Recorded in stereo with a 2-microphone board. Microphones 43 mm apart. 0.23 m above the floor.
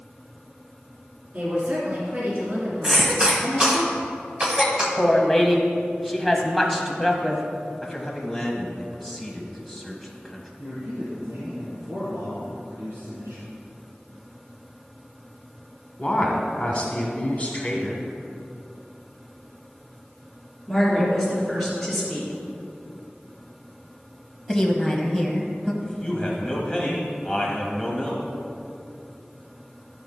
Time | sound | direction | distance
1.3 | a woman speaking | 35° right (ahead or behind) | 2.5 m
2.8 | a cough | 20° right (ahead or behind) | 1.7 m
5.0 | a woman speaking | centre (ahead or behind) | 1.0 m
7.8 | a man speaking | centre (ahead or behind) | 1.1 m
10.6 | a man speaking | 60° right (ahead or behind) | 2.5 m
16.0 | a woman speaking | 30° left (ahead or behind) | 1.4 m
20.7 | a woman speaking | centre (ahead or behind) | 3 m
24.5 | a woman speaking | 15° left (ahead or behind) | 1.0 m
25.8 | a man speaking | 20° left (ahead or behind) | 1.6 m